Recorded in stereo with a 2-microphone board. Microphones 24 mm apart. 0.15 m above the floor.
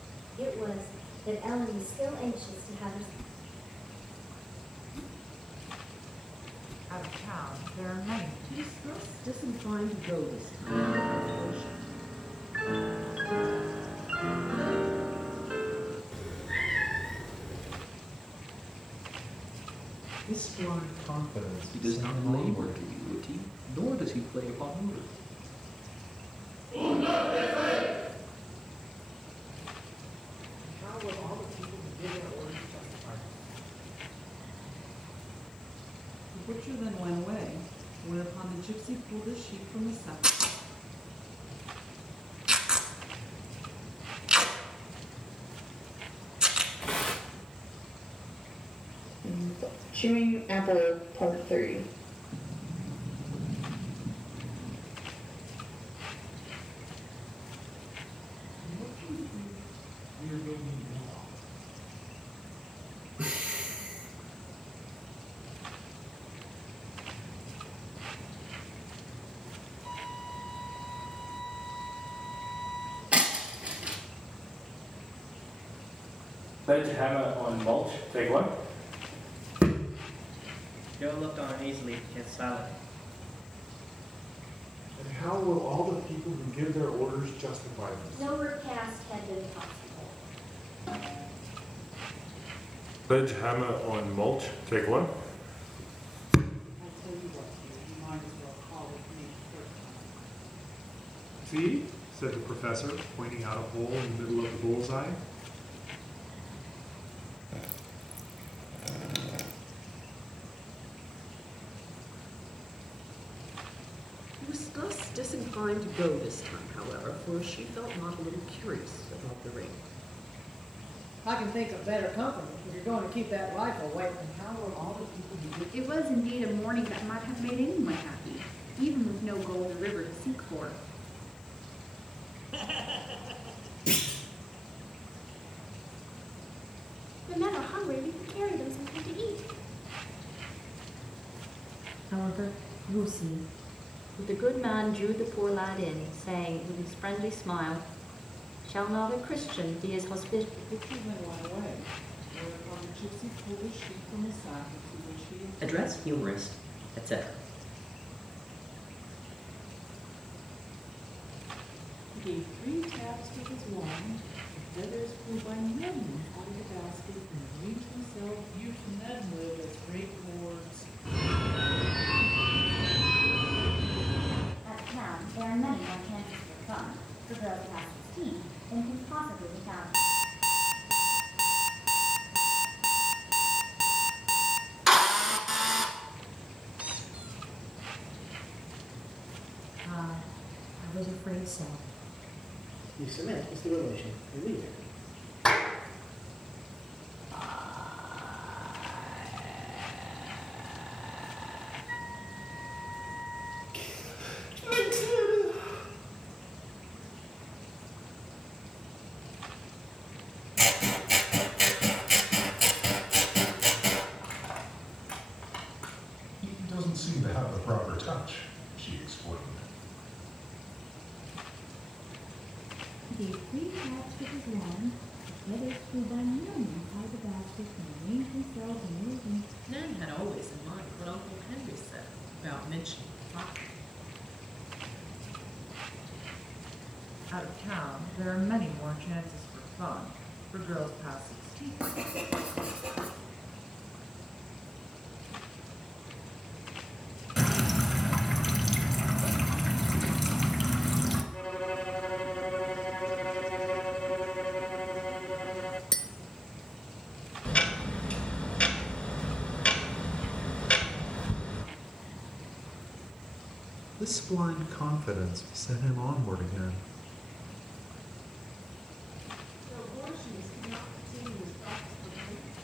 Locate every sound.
0.4 s a woman speaking: 55° right (ahead or behind), 4.5 m
3.2 s a whoosh: 10° right (ahead or behind), 0.8 m
6.9 s a woman speaking: centre (ahead or behind), 1.4 m
8.5 s a woman speaking: 50° right (ahead or behind), 1.9 m
10.7 s a piano: 45° right (ahead or behind), 0.9 m
16.1 s a cat meowing: 20° left (ahead or behind), 0.7 m
20.3 s a man speaking: 45° left (ahead or behind), 3 m
21.7 s a man speaking: 30° right (ahead or behind), 1.5 m
26.7 s a shout: 40° right (ahead or behind), 1.4 m
30.6 s a man speaking: 65° right (ahead or behind), 4 m
36.3 s a woman speaking: 40° right (ahead or behind), 2.0 m
40.2 s tearing paper: 35° right (ahead or behind), 1.2 m
46.8 s tearing paper: 10° left (ahead or behind), 2 m
49.2 s chewing: 60° left (ahead or behind), 0.6 m
52.3 s a sliding door: 20° right (ahead or behind), 0.6 m
58.6 s a man speaking: 75° right (ahead or behind), 5.5 m
63.2 s breathing: 75° right (ahead or behind), 1.9 m
69.8 s a violin: 10° left (ahead or behind), 2.5 m
73.1 s breaking glass: 65° right (ahead or behind), 2 m
76.7 s hammering: 70° right (ahead or behind), 4.5 m
81.0 s a man speaking: 55° right (ahead or behind), 2.5 m
85.0 s a man speaking: 45° right (ahead or behind), 3.5 m
88.1 s a woman speaking: 65° right (ahead or behind), 5.5 m
90.9 s a snare drum: 35° right (ahead or behind), 3 m
93.1 s hammering: 10° right (ahead or behind), 1.3 m
96.8 s a woman speaking: 55° right (ahead or behind), 3 m
101.5 s a man speaking: 20° left (ahead or behind), 1.3 m
107.5 s dripping: 5° left (ahead or behind), 1.0 m
114.4 s a woman speaking: 20° right (ahead or behind), 1.5 m
121.2 s a man speaking: 65° right (ahead or behind), 3 m
124.2 s a man speaking: 45° right (ahead or behind), 4 m
125.7 s a woman speaking: 25° left (ahead or behind), 1.7 m
132.5 s laughter: 40° right (ahead or behind), 1.5 m
133.9 s a clunk: 25° left (ahead or behind), 3.5 m
137.3 s a woman speaking: 30° left (ahead or behind), 1.2 m
142.1 s a woman speaking: 40° right (ahead or behind), 2.0 m
144.2 s a woman speaking: 20° left (ahead or behind), 1.2 m
150.6 s a woman speaking: 15° left (ahead or behind), 3.5 m
155.6 s a woman speaking: 40° right (ahead or behind), 2.5 m
162.2 s a woman speaking: 30° left (ahead or behind), 2.5 m
168.5 s a woman speaking: 20° left (ahead or behind), 3 m
171.1 s a phone ringing: 5° left (ahead or behind), 0.8 m
174.7 s a woman speaking: 5° left (ahead or behind), 4.5 m
179.9 s an alarm clock: centre (ahead or behind), 0.6 m
184.9 s a drill: 20° right (ahead or behind), 1.5 m
186.8 s a squeak: 80° right, 1.0 m
189.8 s a woman speaking: 15° right (ahead or behind), 2.0 m
193.0 s a man speaking: 35° left (ahead or behind), 3 m
195.4 s a clap: 10° left (ahead or behind), 5.5 m
197.3 s a rattle: 75° right (ahead or behind), 3.5 m
201.9 s a flute: 55° right (ahead or behind), 0.7 m
203.7 s a sneeze: 30° left (ahead or behind), 4 m
210.6 s scissors: 5° right (ahead or behind), 1.1 m
214.2 s crushing: 35° left (ahead or behind), 4 m
216.4 s a man speaking: 10° left (ahead or behind), 5.5 m
223.1 s a woman speaking: 45° right (ahead or behind), 1.4 m
229.7 s a woman speaking: 20° right (ahead or behind), 2 m
233.6 s a finger snap: 25° right (ahead or behind), 2.5 m
237.3 s a woman speaking: 40° right (ahead or behind), 2.0 m
241.8 s writing: 65° right (ahead or behind), 2.5 m
247.4 s dripping: centre (ahead or behind), 1.2 m
251.3 s a violin: 50° left (ahead or behind), 0.6 m
255.9 s tapping: 25° left (ahead or behind), 0.7 m
257.4 s ticking: 55° left (ahead or behind), 1.2 m
264.0 s a man speaking: 10° right (ahead or behind), 1.3 m
269.7 s a woman speaking: 50° left (ahead or behind), 4.5 m